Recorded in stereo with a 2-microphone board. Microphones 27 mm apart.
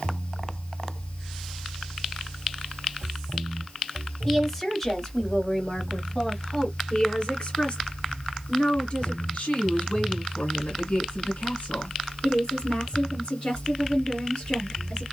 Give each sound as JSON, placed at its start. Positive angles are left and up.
{"t": 4.2, "sound": "a woman speaking", "side_deg": 10, "distance_m": 1.7}
{"t": 6.9, "sound": "a woman speaking", "side_deg": 45, "distance_m": 2.0}
{"t": 9.3, "sound": "a woman speaking", "side_deg": 50, "distance_m": 2.0}
{"t": 12.2, "sound": "a woman speaking", "side_deg": 40, "distance_m": 2.0}